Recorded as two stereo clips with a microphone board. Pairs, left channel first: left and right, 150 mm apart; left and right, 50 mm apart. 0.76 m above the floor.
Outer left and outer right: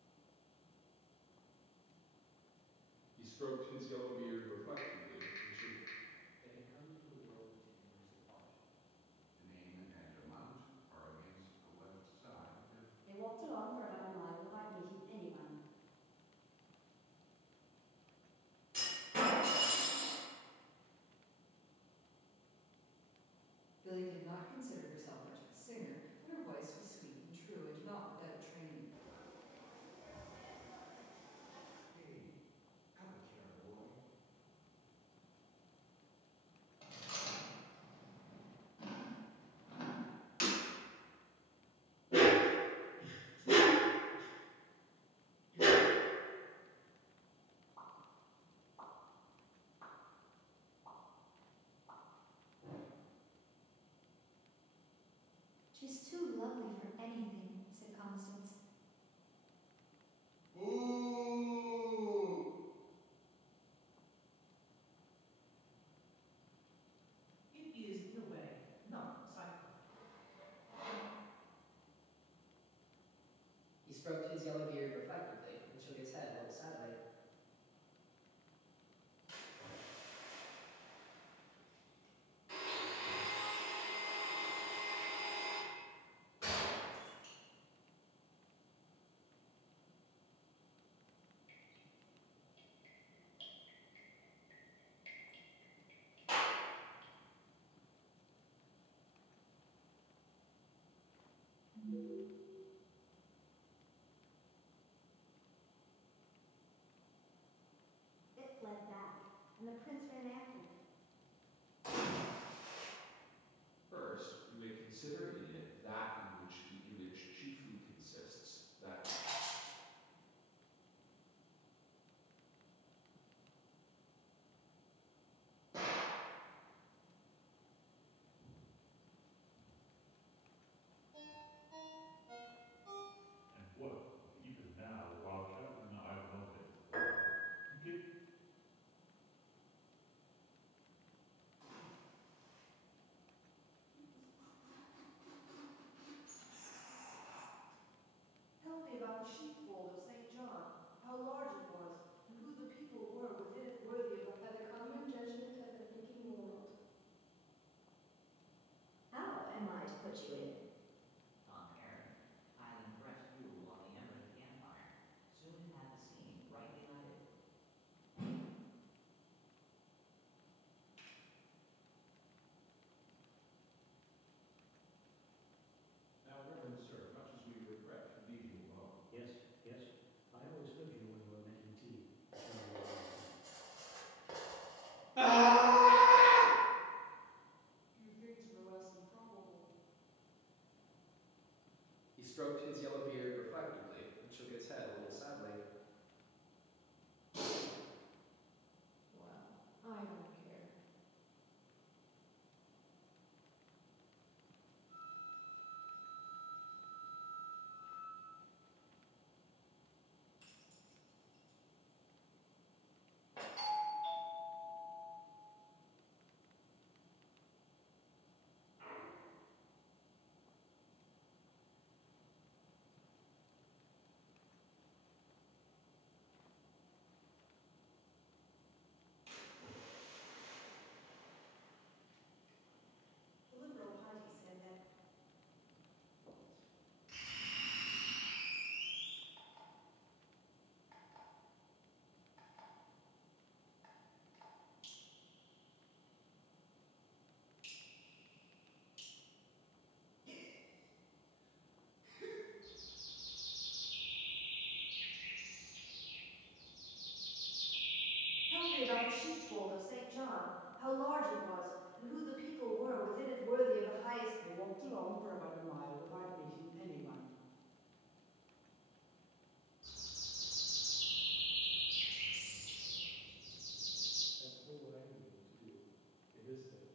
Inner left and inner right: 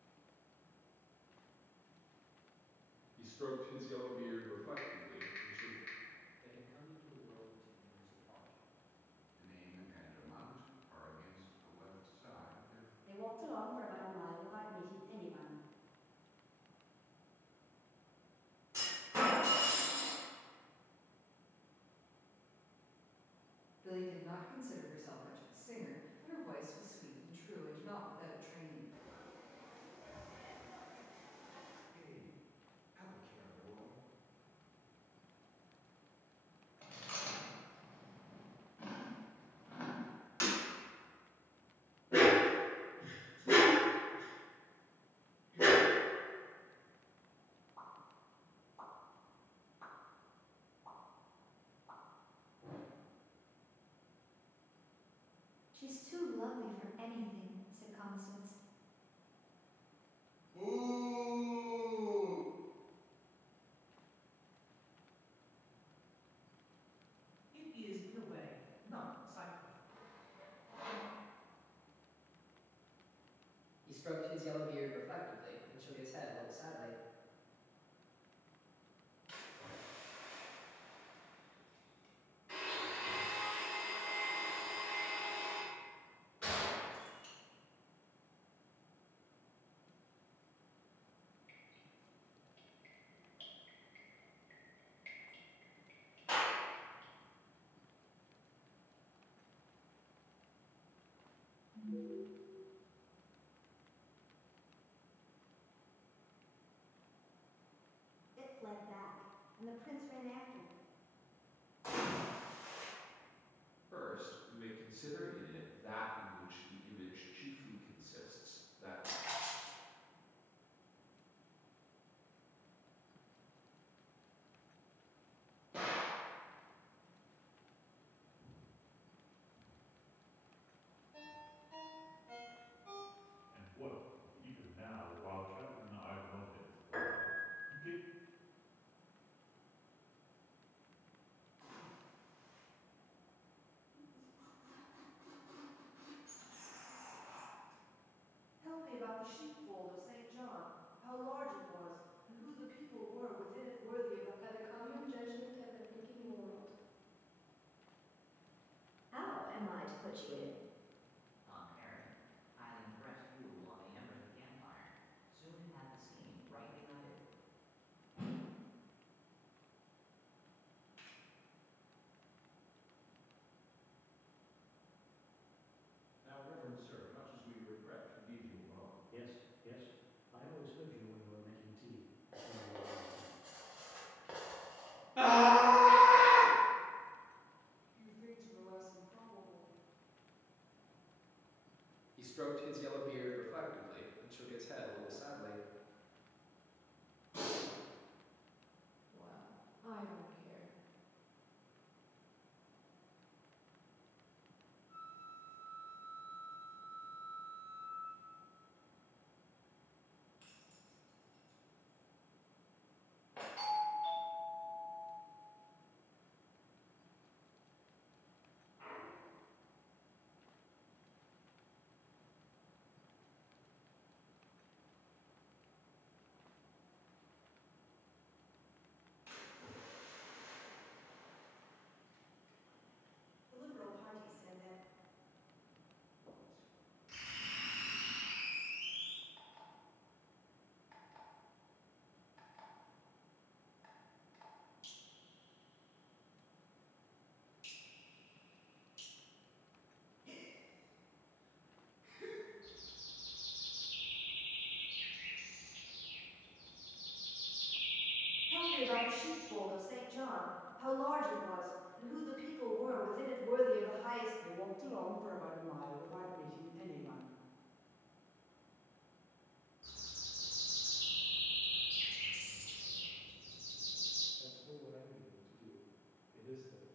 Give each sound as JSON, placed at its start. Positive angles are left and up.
{"t": 3.2, "sound": "a man speaking", "side_deg": 35, "distance_m": 0.8}
{"t": 4.8, "sound": "typing on a keyboard", "side_deg": 25, "distance_m": 0.7}
{"t": 6.4, "sound": "a man speaking", "side_deg": -5, "distance_m": 0.8}
{"t": 9.4, "sound": "a man speaking", "side_deg": -20, "distance_m": 1.1}
{"t": 13.1, "sound": "a woman speaking", "side_deg": -45, "distance_m": 0.7}
{"t": 18.7, "sound": "a clunk", "side_deg": -70, "distance_m": 1.1}
{"t": 23.8, "sound": "a woman speaking", "side_deg": 40, "distance_m": 0.8}
{"t": 28.9, "sound": "frying", "side_deg": 10, "distance_m": 1.0}
{"t": 31.9, "sound": "a man speaking", "side_deg": -25, "distance_m": 0.6}
{"t": 36.8, "sound": "chewing", "side_deg": 35, "distance_m": 0.6}
{"t": 40.4, "sound": "breaking glass", "side_deg": 75, "distance_m": 0.6}
{"t": 42.1, "sound": "a dog barking", "side_deg": 45, "distance_m": 0.8}
{"t": 47.8, "sound": "a pop", "side_deg": 20, "distance_m": 1.0}
{"t": 52.6, "sound": "a thud", "side_deg": 60, "distance_m": 1.2}
{"t": 55.7, "sound": "a woman speaking", "side_deg": -30, "distance_m": 0.5}
{"t": 60.5, "sound": "a shout", "side_deg": 15, "distance_m": 1.6}
{"t": 67.5, "sound": "a man speaking", "side_deg": 65, "distance_m": 1.4}
{"t": 69.9, "sound": "sawing", "side_deg": 20, "distance_m": 1.7}
{"t": 73.9, "sound": "a man speaking", "side_deg": -25, "distance_m": 1.0}
{"t": 79.3, "sound": "a splash", "side_deg": 20, "distance_m": 0.7}
{"t": 82.5, "sound": "a blender", "side_deg": 20, "distance_m": 1.7}
{"t": 86.4, "sound": "a gunshot", "side_deg": 20, "distance_m": 1.3}
{"t": 91.5, "sound": "dripping", "side_deg": 35, "distance_m": 0.6}
{"t": 96.3, "sound": "a clap", "side_deg": 35, "distance_m": 1.4}
{"t": 101.7, "sound": "an alarm", "side_deg": -5, "distance_m": 1.0}
{"t": 108.4, "sound": "a woman speaking", "side_deg": -10, "distance_m": 0.7}
{"t": 111.8, "sound": "a splash", "side_deg": 65, "distance_m": 1.3}
{"t": 113.9, "sound": "a man speaking", "side_deg": 35, "distance_m": 0.7}
{"t": 119.0, "sound": "a splash", "side_deg": -40, "distance_m": 0.5}
{"t": 125.7, "sound": "a gunshot", "side_deg": -25, "distance_m": 0.7}
{"t": 128.4, "sound": "breathing", "side_deg": 5, "distance_m": 1.2}
{"t": 131.1, "sound": "a ringtone", "side_deg": -30, "distance_m": 0.5}
{"t": 133.5, "sound": "a man speaking", "side_deg": 65, "distance_m": 1.4}
{"t": 136.9, "sound": "a piano", "side_deg": 20, "distance_m": 0.8}
{"t": 141.6, "sound": "a splash", "side_deg": -25, "distance_m": 1.2}
{"t": 143.9, "sound": "a squeak", "side_deg": -60, "distance_m": 0.7}
{"t": 148.6, "sound": "a woman speaking", "side_deg": -35, "distance_m": 1.0}
{"t": 154.4, "sound": "a woman speaking", "side_deg": 35, "distance_m": 1.1}
{"t": 159.1, "sound": "a woman speaking", "side_deg": -30, "distance_m": 0.9}
{"t": 161.4, "sound": "a man speaking", "side_deg": 45, "distance_m": 1.1}
{"t": 168.1, "sound": "a whoosh", "side_deg": 30, "distance_m": 1.5}
{"t": 171.0, "sound": "a camera shutter", "side_deg": 50, "distance_m": 0.5}
{"t": 176.2, "sound": "a man speaking", "side_deg": -40, "distance_m": 1.2}
{"t": 179.1, "sound": "a man speaking", "side_deg": 45, "distance_m": 1.3}
{"t": 182.3, "sound": "writing", "side_deg": -25, "distance_m": 0.6}
{"t": 185.2, "sound": "a scream", "side_deg": -20, "distance_m": 0.6}
{"t": 187.9, "sound": "a woman speaking", "side_deg": -5, "distance_m": 0.9}
{"t": 192.2, "sound": "a man speaking", "side_deg": 15, "distance_m": 0.5}
{"t": 197.3, "sound": "breathing", "side_deg": 50, "distance_m": 0.9}
{"t": 199.1, "sound": "a woman speaking", "side_deg": -10, "distance_m": 0.7}
{"t": 204.9, "sound": "a flute", "side_deg": 20, "distance_m": 1.7}
{"t": 210.4, "sound": "keys jangling", "side_deg": 25, "distance_m": 0.8}
{"t": 213.6, "sound": "a doorbell", "side_deg": 25, "distance_m": 1.9}
{"t": 218.8, "sound": "a clunk", "side_deg": 65, "distance_m": 1.4}
{"t": 229.3, "sound": "a splash", "side_deg": -45, "distance_m": 0.6}
{"t": 233.5, "sound": "a woman speaking", "side_deg": 55, "distance_m": 1.6}
{"t": 234.8, "sound": "writing", "side_deg": 0, "distance_m": 1.1}
{"t": 239.4, "sound": "an alarm clock", "side_deg": -15, "distance_m": 0.8}
{"t": 244.8, "sound": "dripping", "side_deg": 85, "distance_m": 1.3}
{"t": 250.3, "sound": "a gasp", "side_deg": -30, "distance_m": 0.6}
{"t": 252.6, "sound": "a bird", "side_deg": -25, "distance_m": 0.9}
{"t": 258.5, "sound": "a woman speaking", "side_deg": 15, "distance_m": 1.8}
{"t": 264.4, "sound": "a woman speaking", "side_deg": -10, "distance_m": 0.7}
{"t": 269.8, "sound": "a bird", "side_deg": 50, "distance_m": 0.7}
{"t": 274.4, "sound": "a man speaking", "side_deg": -15, "distance_m": 1.0}